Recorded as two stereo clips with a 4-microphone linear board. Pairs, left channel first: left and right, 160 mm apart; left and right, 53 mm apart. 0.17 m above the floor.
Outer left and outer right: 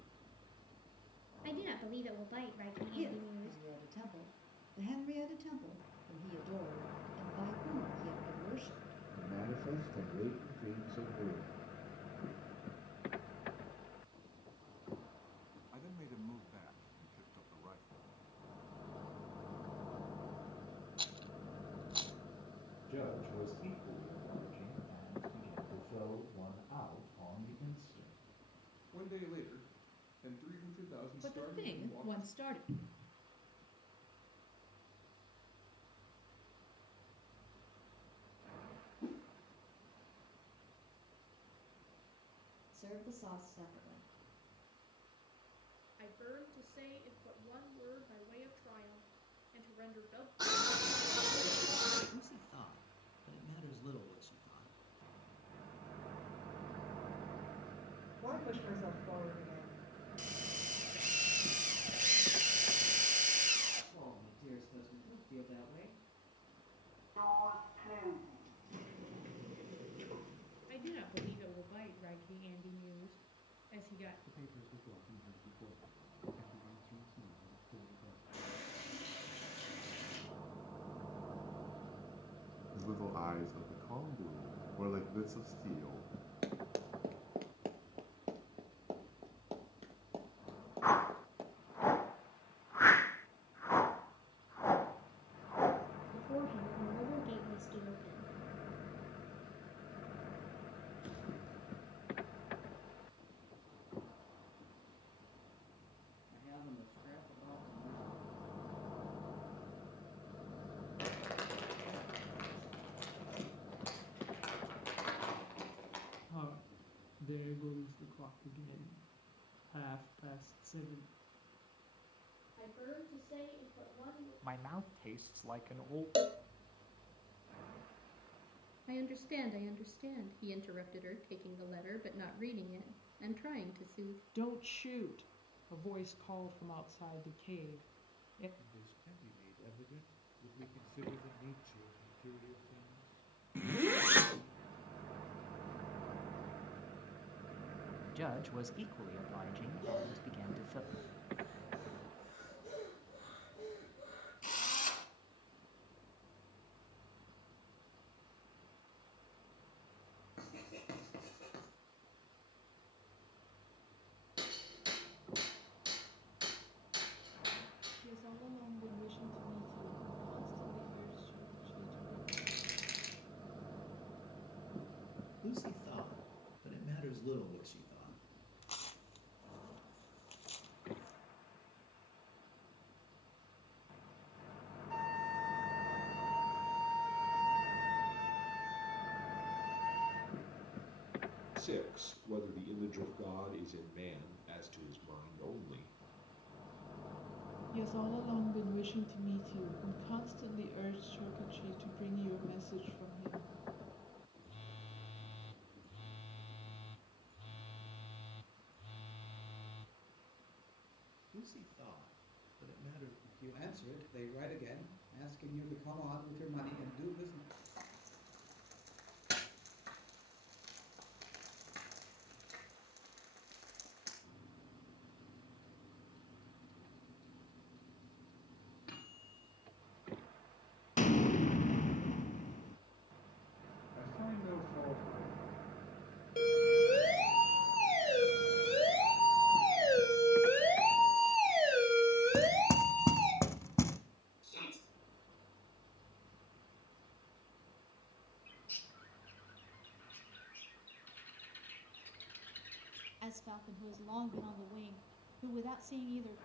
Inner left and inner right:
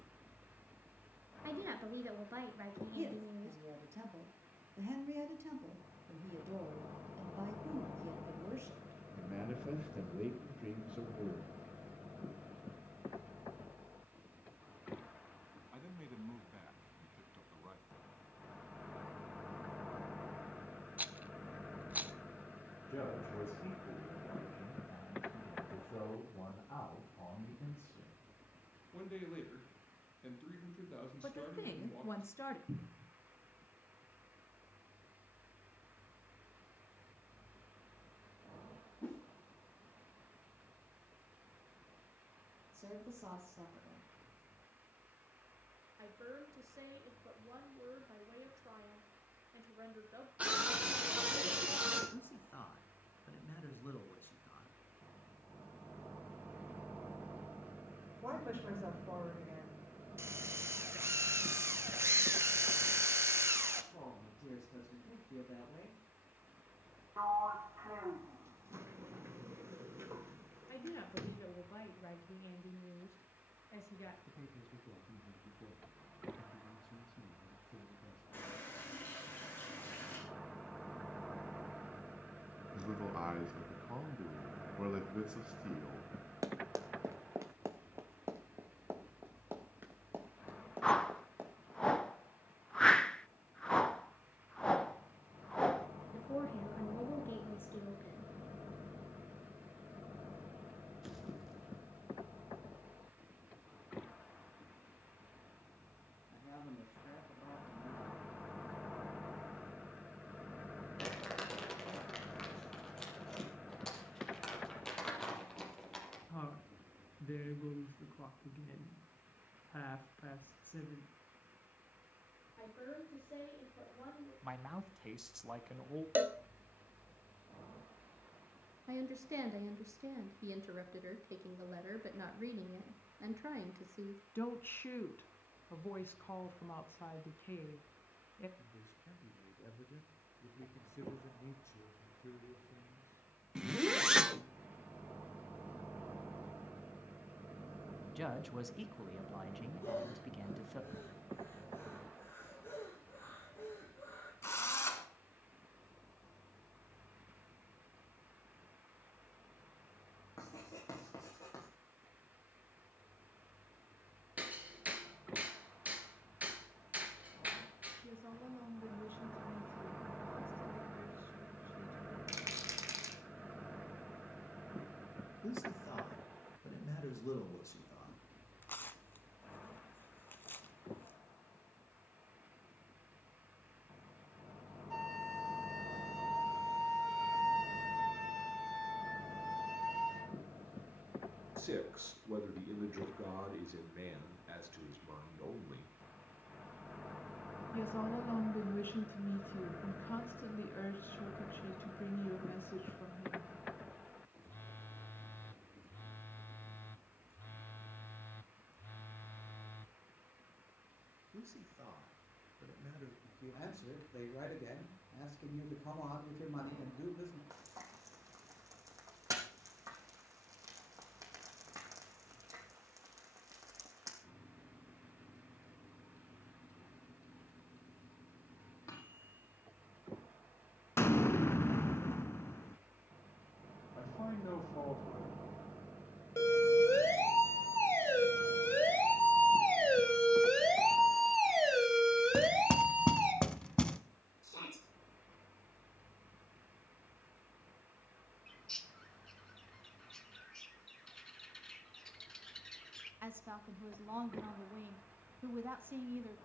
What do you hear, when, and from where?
1.4 s a woman speaking: 55° right (ahead or behind), 2.5 m
3.0 s a woman speaking: 50° right (ahead or behind), 3 m
9.2 s a man speaking: 25° right (ahead or behind), 4 m
15.7 s a man speaking: 20° right (ahead or behind), 1.1 m
21.0 s a rattle: 30° right (ahead or behind), 0.6 m
22.8 s a man speaking: 55° left (ahead or behind), 10 m
28.9 s a man speaking: 20° left (ahead or behind), 5 m
31.2 s a woman speaking: 50° left (ahead or behind), 2 m
32.7 s a cupboard door: 55° right (ahead or behind), 0.8 m
39.0 s a whoosh: 30° left (ahead or behind), 5 m
42.7 s a woman speaking: 40° right (ahead or behind), 5 m
46.0 s a woman speaking: 70° right (ahead or behind), 3.5 m
50.4 s a scream: 25° right (ahead or behind), 5 m
52.1 s a man speaking: 40° left (ahead or behind), 2 m
58.2 s a woman speaking: 40° right (ahead or behind), 7.5 m
60.2 s a drill: 50° right (ahead or behind), 1.2 m
63.9 s a man speaking: 70° left (ahead or behind), 7.5 m
67.2 s a sliding door: 50° right (ahead or behind), 1.1 m
70.7 s a woman speaking: 60° left (ahead or behind), 3.5 m
74.2 s a man speaking: 10° left (ahead or behind), 1.9 m
78.3 s a running tap: 40° left (ahead or behind), 7.5 m
82.8 s a man speaking: 20° right (ahead or behind), 1.4 m
86.4 s running footsteps: 80° right, 0.9 m; by 91.8 s 30° right (ahead or behind), 3.5 m
90.8 s a whoosh: 15° left (ahead or behind), 0.7 m
96.1 s a woman speaking: 40° left (ahead or behind), 2.5 m
101.0 s a pop: 5° right (ahead or behind), 2.5 m
106.3 s a man speaking: 60° left (ahead or behind), 2.5 m
111.0 s crumpling: 10° left (ahead or behind), 5 m
116.3 s a woman speaking: 35° left (ahead or behind), 2 m
122.6 s a woman speaking: 40° left (ahead or behind), 8 m
124.4 s a man speaking: 10° right (ahead or behind), 1.1 m
126.2 s a cowbell: 30° right (ahead or behind), 0.9 m
128.9 s a woman speaking: 65° right (ahead or behind), 2.5 m
134.3 s a woman speaking: 40° left (ahead or behind), 1.5 m
138.6 s a man speaking: 55° left (ahead or behind), 2.5 m
143.6 s a zipper: 10° right (ahead or behind), 0.8 m
148.1 s a man speaking: centre (ahead or behind), 1.3 m
149.8 s breathing: 45° left (ahead or behind), 9.5 m
154.4 s a drill: 50° left (ahead or behind), 2.5 m
160.4 s writing: 75° left (ahead or behind), 8 m
164.4 s hammering: 25° right (ahead or behind), 2.5 m
168.0 s a woman speaking: 40° right (ahead or behind), 2.5 m
172.3 s a rattle: 65° right (ahead or behind), 1.8 m
175.4 s a man speaking: 65° left (ahead or behind), 4 m
178.6 s tearing paper: 35° left (ahead or behind), 0.8 m
184.9 s a flute: 5° right (ahead or behind), 4 m
191.6 s a man speaking: 45° right (ahead or behind), 3.5 m
197.7 s a woman speaking: 40° left (ahead or behind), 2 m
204.4 s a phone buzzing: 40° left (ahead or behind), 0.5 m
211.3 s a man speaking: 55° right (ahead or behind), 3.5 m
213.2 s a man speaking: 70° left (ahead or behind), 5.5 m
217.5 s frying: 80° right, 4 m
224.2 s a microwave: 70° left (ahead or behind), 4.5 m
231.0 s an explosion: 50° left (ahead or behind), 1.0 m
233.9 s a man speaking: 75° left (ahead or behind), 5.5 m
236.4 s a siren: 55° left (ahead or behind), 4.5 m; by 243.3 s 30° right (ahead or behind), 3 m
242.3 s knocking: 15° left (ahead or behind), 1.1 m
244.4 s a shout: 75° left (ahead or behind), 6.5 m
248.5 s a bird: 10° left (ahead or behind), 1.5 m
253.2 s a woman speaking: 40° right (ahead or behind), 1.5 m